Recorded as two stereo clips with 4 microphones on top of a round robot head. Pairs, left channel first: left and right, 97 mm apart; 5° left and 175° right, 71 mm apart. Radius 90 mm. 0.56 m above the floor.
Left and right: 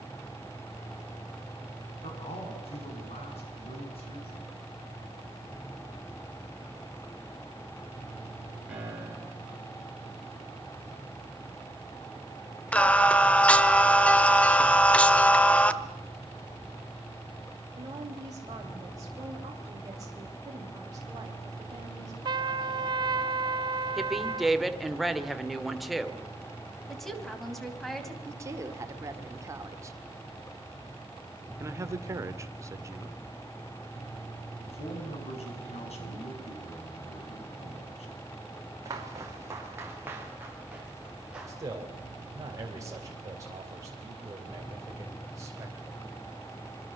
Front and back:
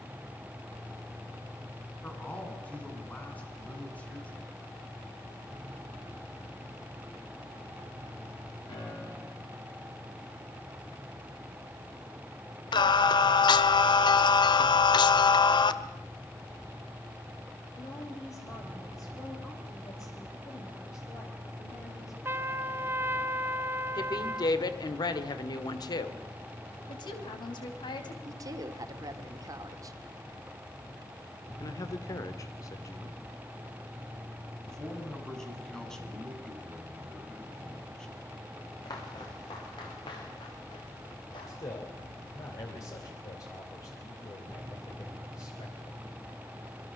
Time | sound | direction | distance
2.0 | a man speaking | 75° left | 6 m
8.7 | a piano | 15° right | 7.5 m
12.7 | singing | 15° left | 1.1 m
17.8 | a woman speaking | 40° right | 3.5 m
22.2 | a trumpet | 120° right | 0.8 m
24.0 | a woman speaking | straight ahead | 2.0 m
26.9 | a woman speaking | 5° left | 3.5 m
28.2 | a woman speaking | 145° right | 2 m
31.6 | a man speaking | 30° right | 1.7 m
34.7 | a man speaking | 90° left | 6 m
38.9 | footsteps | 35° right | 4 m
41.5 | a man speaking | 35° right | 3 m